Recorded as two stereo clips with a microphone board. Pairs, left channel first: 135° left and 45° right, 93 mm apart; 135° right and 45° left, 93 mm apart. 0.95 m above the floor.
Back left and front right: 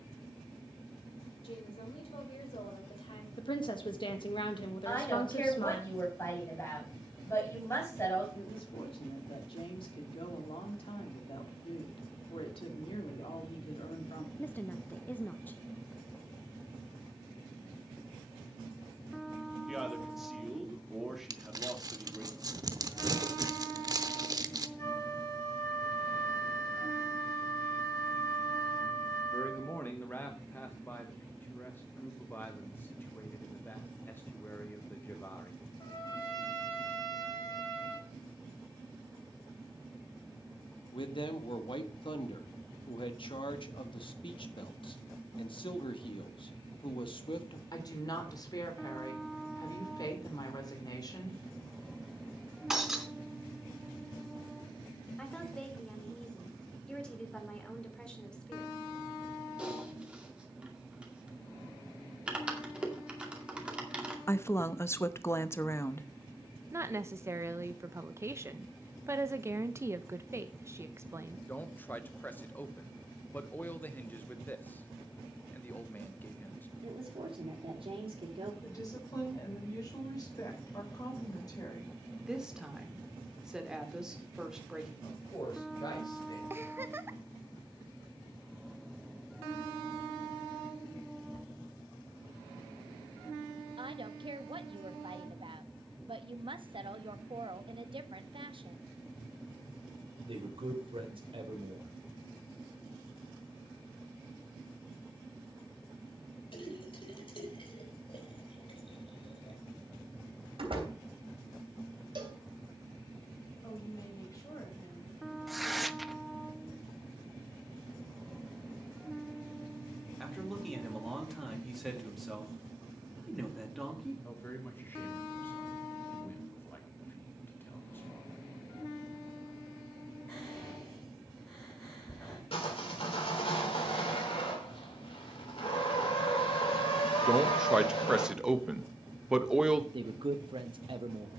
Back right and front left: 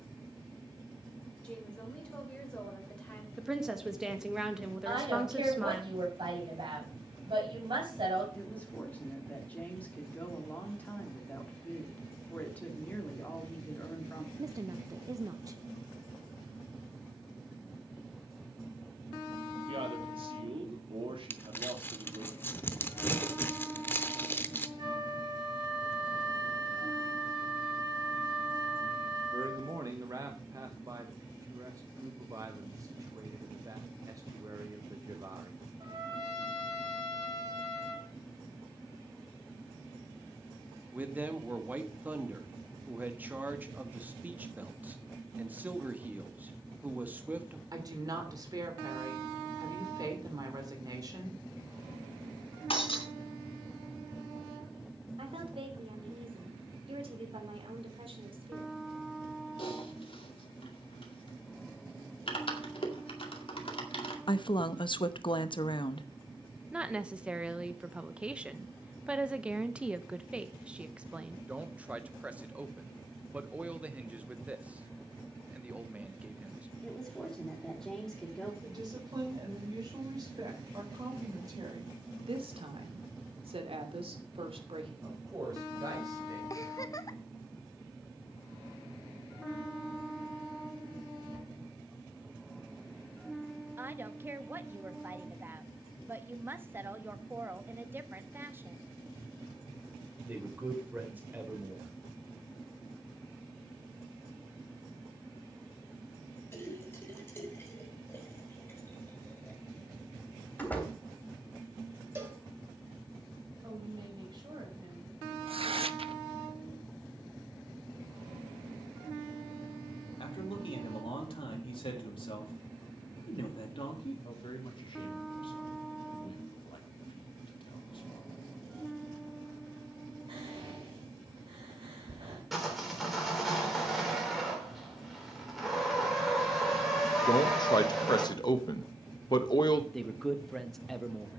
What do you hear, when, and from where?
1.4 s a woman speaking: 145° left, 3 m
3.4 s a woman speaking: 130° left, 1.4 m
4.8 s a woman speaking: 75° left, 6 m
8.3 s a woman speaking: 150° left, 2.5 m
14.4 s a woman speaking: 75° left, 0.5 m
19.7 s a man speaking: 45° left, 2 m
21.3 s crumpling: 75° right, 0.7 m
24.8 s a flute: 80° left, 6.5 m
29.3 s a man speaking: 75° left, 1.1 m
35.8 s a trumpet: 90° left, 4 m
40.9 s a man speaking: 115° left, 1.4 m
47.7 s a woman speaking: 90° left, 3 m
52.7 s breaking glass: 130° right, 3 m
55.2 s a woman speaking: 55° left, 3 m
59.6 s typing on a keyboard: 120° right, 2 m
64.3 s a woman speaking: 160° right, 0.7 m
66.7 s a woman speaking: 25° right, 0.9 m
71.5 s a man speaking: 95° left, 0.8 m
76.8 s a woman speaking: 50° right, 3 m
78.6 s a woman speaking: 90° left, 5 m
82.2 s a woman speaking: 40° left, 2.5 m
85.0 s a man speaking: 90° left, 5 m
86.5 s a giggle: 100° right, 0.7 m
91.3 s a cupboard door: 110° left, 5.5 m
93.8 s a woman speaking: 20° right, 1.0 m
100.3 s a man speaking: 25° right, 3 m
106.5 s a splash: 160° left, 4.5 m
110.6 s a door slam: 60° right, 3 m
112.2 s a cowbell: 20° right, 2 m
113.6 s a woman speaking: 85° left, 5.5 m
115.5 s tearing paper: 45° left, 0.6 m
120.2 s a man speaking: 135° right, 2.5 m
124.2 s a man speaking: 155° right, 2.5 m
130.3 s whispering: 70° left, 3 m
132.5 s sawing: 135° left, 3.5 m
137.3 s a man speaking: 125° right, 1.1 m
139.9 s a man speaking: 50° right, 1.1 m